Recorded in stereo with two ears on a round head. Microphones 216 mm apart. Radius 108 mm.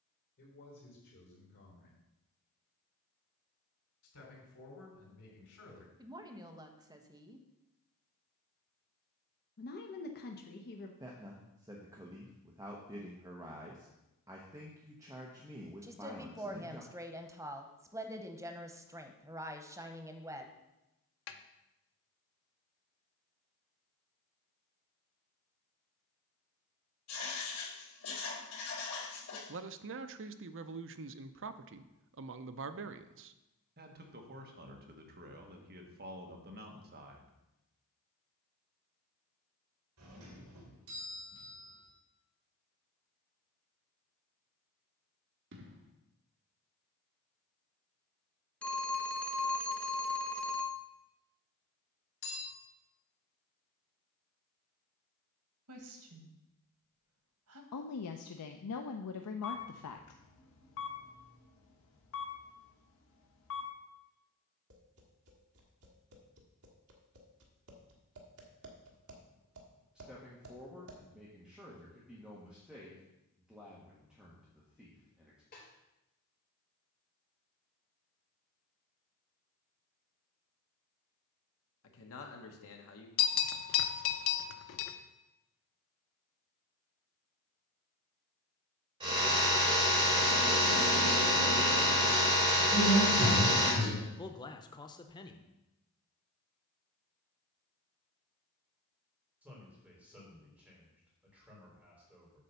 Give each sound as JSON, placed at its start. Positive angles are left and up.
{"t": 0.4, "sound": "a man speaking", "side_deg": 50, "distance_m": 3.5}
{"t": 4.0, "sound": "a man speaking", "side_deg": 70, "distance_m": 3.5}
{"t": 6.0, "sound": "a woman speaking", "side_deg": -15, "distance_m": 1.0}
{"t": 9.6, "sound": "a woman speaking", "side_deg": 45, "distance_m": 0.8}
{"t": 11.0, "sound": "a man speaking", "side_deg": -15, "distance_m": 1.0}
{"t": 15.8, "sound": "a woman speaking", "side_deg": -15, "distance_m": 0.8}
{"t": 21.3, "sound": "a snare drum", "side_deg": 65, "distance_m": 0.7}
{"t": 27.1, "sound": "writing", "side_deg": 75, "distance_m": 3.5}
{"t": 29.5, "sound": "a man speaking", "side_deg": -55, "distance_m": 0.5}
{"t": 33.8, "sound": "a man speaking", "side_deg": -45, "distance_m": 1.3}
{"t": 40.0, "sound": "a doorbell", "side_deg": -70, "distance_m": 2.5}
{"t": 45.5, "sound": "an explosion", "side_deg": -55, "distance_m": 1.2}
{"t": 48.6, "sound": "a phone ringing", "side_deg": 5, "distance_m": 0.7}
{"t": 52.2, "sound": "a bell", "side_deg": 60, "distance_m": 3.5}
{"t": 55.7, "sound": "a woman speaking", "side_deg": -70, "distance_m": 1.6}
{"t": 57.7, "sound": "a woman speaking", "side_deg": 75, "distance_m": 0.6}
{"t": 59.4, "sound": "a camera shutter", "side_deg": 65, "distance_m": 1.5}
{"t": 64.7, "sound": "tapping", "side_deg": -65, "distance_m": 1.5}
{"t": 70.0, "sound": "a man speaking", "side_deg": -5, "distance_m": 1.4}
{"t": 75.5, "sound": "a snare drum", "side_deg": 45, "distance_m": 3.5}
{"t": 81.8, "sound": "a man speaking", "side_deg": 65, "distance_m": 1.5}
{"t": 83.2, "sound": "a bell", "side_deg": 60, "distance_m": 0.7}
{"t": 89.0, "sound": "a drill", "side_deg": -25, "distance_m": 3.5}
{"t": 92.7, "sound": "a man speaking", "side_deg": -35, "distance_m": 4.5}
{"t": 94.0, "sound": "a man speaking", "side_deg": 20, "distance_m": 0.7}
{"t": 99.4, "sound": "a man speaking", "side_deg": -5, "distance_m": 3.0}